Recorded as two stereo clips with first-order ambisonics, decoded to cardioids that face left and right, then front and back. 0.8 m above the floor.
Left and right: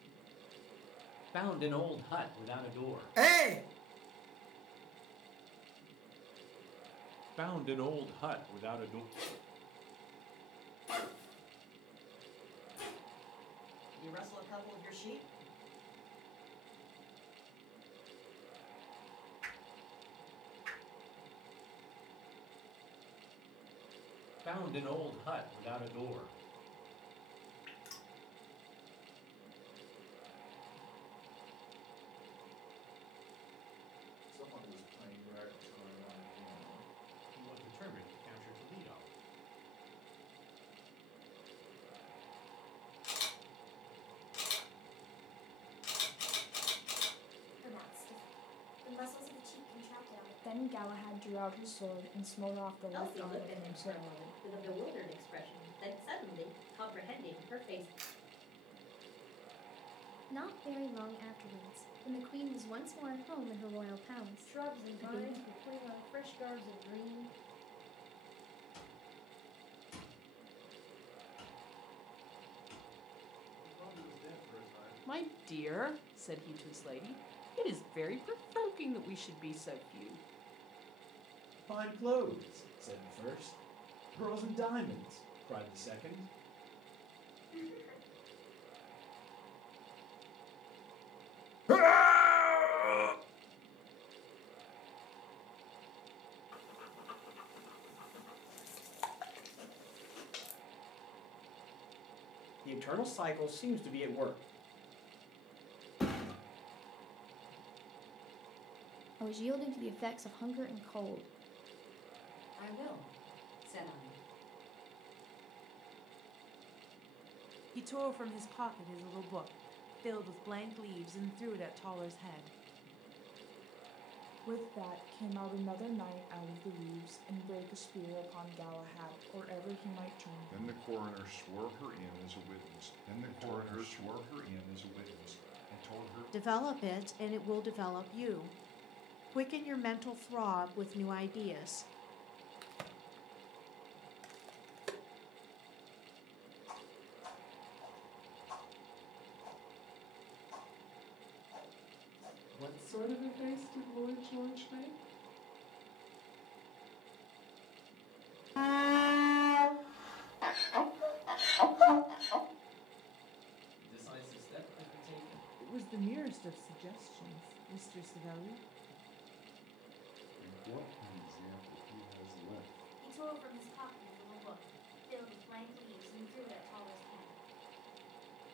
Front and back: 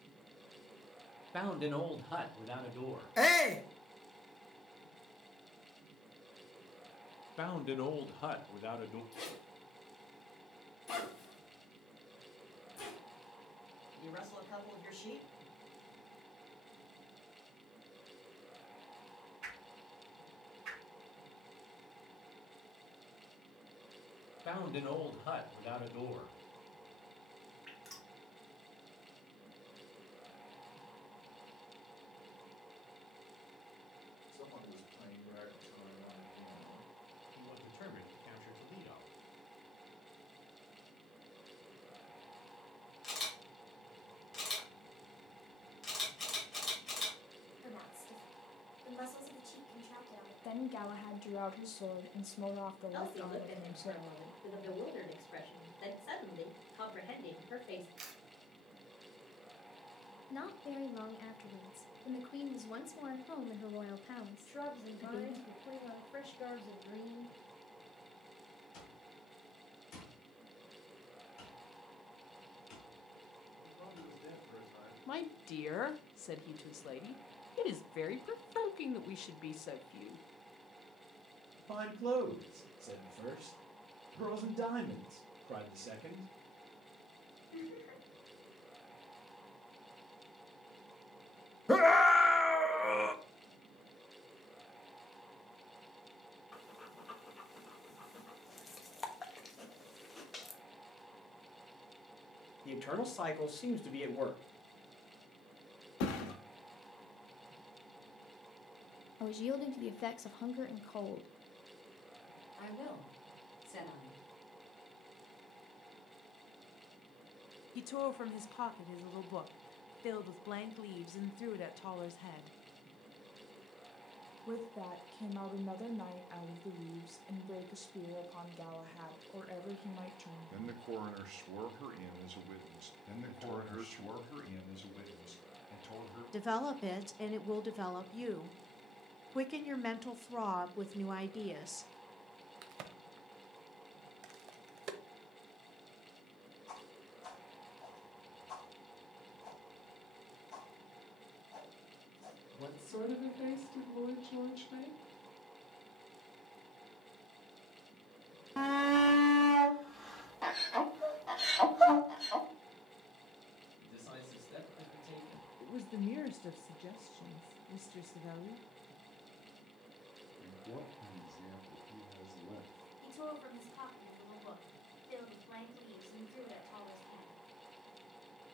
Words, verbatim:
Found an old hut without a door. Hey! Found an old hut without a door. You rustle a couple of your sheep? Found an old hut without a door. Someone was playing records going on the piano. He was determined to capture Toledo. The master. The muscles of the cheek contracted on it. Then Galahad drew out his sword and smote off the left arm of him suddenly. With a bewildered expression, then suddenly, comprehending, her face. Not very long afterwards, when the queen was once more at home in her royal palace, shrubs and vines were putting on fresh garbs of green. My dear, said he to his lady, it is very provoking that we should be so few. Fine clothes, said the first. Pearls and diamonds, cried the second. The eternal cycle seems to be at work. I was yielding to the effects of hunger and cold. I will, said I. He tore from his pocket his little book, filled with blank leaves, and threw it at Toller's head. With that came out another knight out of the leaves, and brake a spear upon Galahad, or ever he might turn. Then the coroner swore her in as a witness. Then the coroner swore her in as a witness, and told her, develop it, and it will develop you. Quicken your mental throb with new ideas. What sort of a face did Lord George make? The decisive step has been taken. It was the merest of suggestions, Mister Savelli. And what an example he has left. He tore from his pocket a little book, filled with blank leaves, and threw it at Toller's head.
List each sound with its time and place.
1.3 s a man speaking: 95° left, 0.8 m; by 3.1 s 90° left, 1.7 m
3.2 s a shout: 80° right, 0.5 m
7.4 s a man speaking: 45° right, 0.8 m
9.1 s a zipper: 70° left, 4 m
13.9 s a man speaking: 60° left, 3.5 m
19.4 s a whoosh: 125° right, 1.8 m
24.4 s a man speaking: 20° left, 1.9 m
27.7 s dripping: 90° left, 2 m
34.3 s a man speaking: 45° left, 3 m
37.4 s a man speaking: 15° left, 1.6 m
43.0 s a camera shutter: 85° left, 3 m
47.6 s a woman speaking: 90° left, 3 m
50.4 s a woman speaking: 35° left, 0.9 m
52.9 s a woman speaking: 45° left, 2.5 m
58.0 s a camera shutter: 130° right, 1.2 m
60.3 s a woman speaking: 10° right, 0.9 m
64.5 s a woman speaking: 55° left, 1.1 m
68.7 s an alarm clock: 50° left, 4 m
73.6 s a man speaking: 75° left, 3.5 m
75.1 s a woman speaking: 20° left, 0.7 m
81.7 s a man speaking: 140° right, 1.4 m
87.5 s laughter: 40° left, 4 m
91.7 s a scream: 85° left, 0.7 m
96.5 s breathing: 75° left, 0.8 m
102.7 s a man speaking: 60° left, 1.2 m
106.0 s a thud: 20° left, 1.1 m
109.2 s a woman speaking: 5° right, 0.6 m
112.6 s a woman speaking: 75° left, 4 m
117.8 s a woman speaking: 10° right, 0.6 m
124.5 s a woman speaking: 85° right, 0.8 m
130.5 s a man speaking: 145° right, 1.0 m
133.1 s a man speaking: 70° right, 1.5 m
136.3 s a woman speaking: 85° left, 0.5 m
142.6 s a crack: 150° right, 0.7 m
146.7 s a whoosh: 75° left, 4.5 m
152.5 s a woman speaking: 45° left, 5 m
158.6 s a shout: 85° left, 1.0 m
163.8 s a man speaking: 70° left, 3.5 m
165.6 s a woman speaking: 10° right, 0.5 m
170.4 s a man speaking: 80° left, 1.3 m
173.0 s a woman speaking: 70° left, 5.5 m